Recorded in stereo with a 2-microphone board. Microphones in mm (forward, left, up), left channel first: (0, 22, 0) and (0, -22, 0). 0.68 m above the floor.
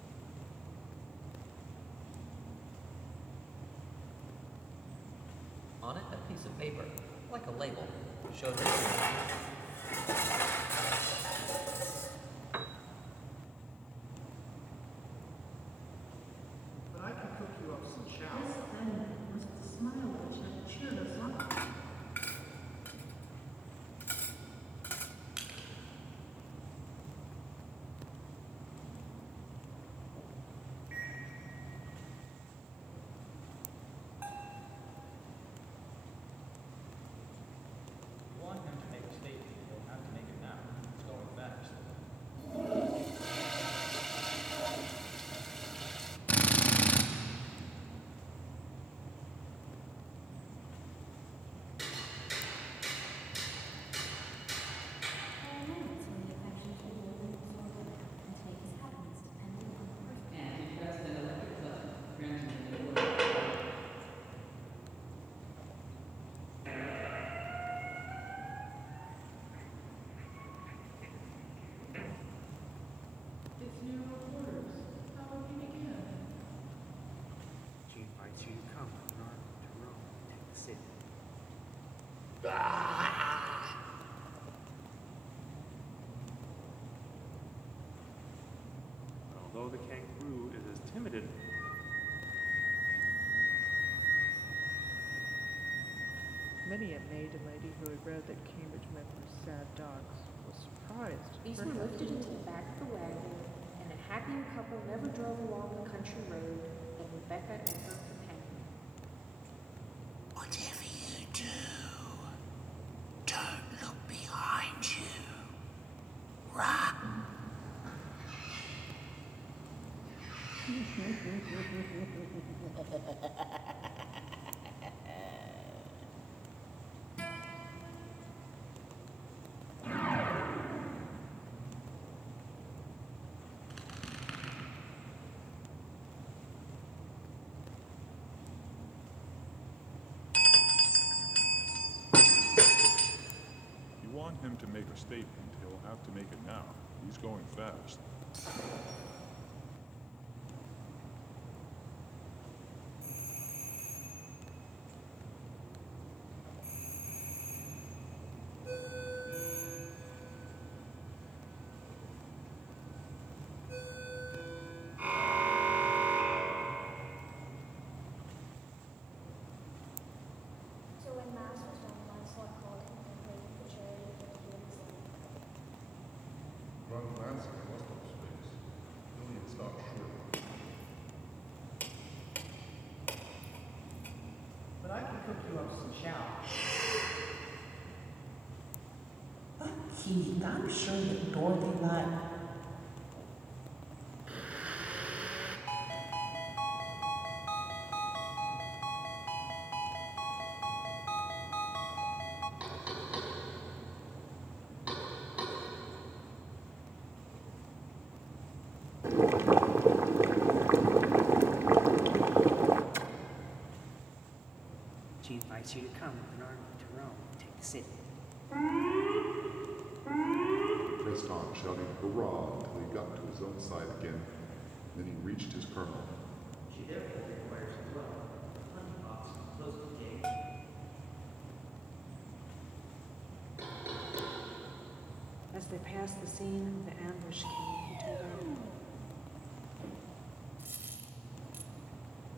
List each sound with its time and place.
5.8 s a man speaking: 40° right (ahead or behind), 2.5 m; by 9.2 s centre (ahead or behind), 3 m
8.2 s dishes clattering: 70° left (ahead or behind), 1.1 m
12.5 s a piano: 55° right (ahead or behind), 0.6 m
16.9 s a man speaking: 50° left (ahead or behind), 6 m
18.3 s a woman speaking: 65° left (ahead or behind), 7 m
21.4 s dishes clattering: 55° left (ahead or behind), 0.8 m
25.4 s crushing: 15° right (ahead or behind), 3 m
30.9 s a microwave: 45° right (ahead or behind), 10 m
34.2 s a bell: 55° right (ahead or behind), 3 m
38.3 s a man speaking: 20° right (ahead or behind), 4.5 m
42.4 s a toilet flushing: 10° left (ahead or behind), 0.7 m
46.3 s a drill: 35° left (ahead or behind), 1.3 m
51.8 s hammering: 5° right (ahead or behind), 8 m
55.4 s a woman speaking: 60° left (ahead or behind), 6 m
60.3 s a man speaking: 30° right (ahead or behind), 9.5 m
62.5 s hammering: 5° right (ahead or behind), 2.5 m
66.7 s a squeak: 20° right (ahead or behind), 1.6 m
73.6 s a woman speaking: 30° right (ahead or behind), 7.5 m
77.9 s a man speaking: 50° left (ahead or behind), 1.5 m
82.4 s a scream: 20° right (ahead or behind), 1.7 m
89.3 s a man speaking: 25° left (ahead or behind), 1.2 m
91.4 s a flute: 50° right (ahead or behind), 2 m
96.7 s a woman speaking: 35° right (ahead or behind), 0.7 m
101.4 s a woman speaking: 30° right (ahead or behind), 2.0 m
107.7 s scissors: centre (ahead or behind), 4 m
110.4 s whispering: 15° right (ahead or behind), 0.7 m
117.0 s a bird: 20° right (ahead or behind), 4.5 m
120.7 s laughter: 5° right (ahead or behind), 1.2 m
127.2 s a guitar: 25° left (ahead or behind), 5 m
129.8 s a whoosh: 40° left (ahead or behind), 1.1 m
133.7 s a squeak: 10° left (ahead or behind), 3.5 m
140.3 s a bell: 40° left (ahead or behind), 0.8 m
144.0 s a man speaking: 5° right (ahead or behind), 0.7 m
148.3 s breaking glass: 10° right (ahead or behind), 8.5 m
153.0 s a doorbell: 80° right, 4.5 m
158.7 s a ringtone: 65° right (ahead or behind), 7.5 m
165.0 s a car horn: 40° right (ahead or behind), 3 m
171.0 s a woman speaking: 20° right (ahead or behind), 3 m
176.9 s a man speaking: 10° left (ahead or behind), 3.5 m
180.3 s chopping: 50° left (ahead or behind), 1.8 m
184.8 s a man speaking: 45° left (ahead or behind), 3.5 m
186.4 s breathing: 15° left (ahead or behind), 5 m
189.6 s a woman speaking: 80° right, 4 m
194.3 s a blender: 30° right (ahead or behind), 1.8 m
195.7 s a ringtone: 60° left (ahead or behind), 0.8 m
202.6 s knocking: 30° right (ahead or behind), 5 m
209.0 s boiling: 85° right, 0.7 m
212.9 s a splash: 70° right (ahead or behind), 0.8 m
215.2 s a man speaking: 5° left (ahead or behind), 1.9 m
218.5 s an alarm: 20° left (ahead or behind), 4 m
220.9 s a man speaking: 30° right (ahead or behind), 2.0 m
226.7 s a man speaking: 70° right (ahead or behind), 8.5 m
230.2 s a bell: 20° left (ahead or behind), 0.6 m
233.6 s knocking: 80° right, 9 m
235.5 s a woman speaking: 30° right (ahead or behind), 1.9 m
237.4 s crushing: 45° right (ahead or behind), 1.0 m
240.6 s a dropped coin: 60° right (ahead or behind), 1.5 m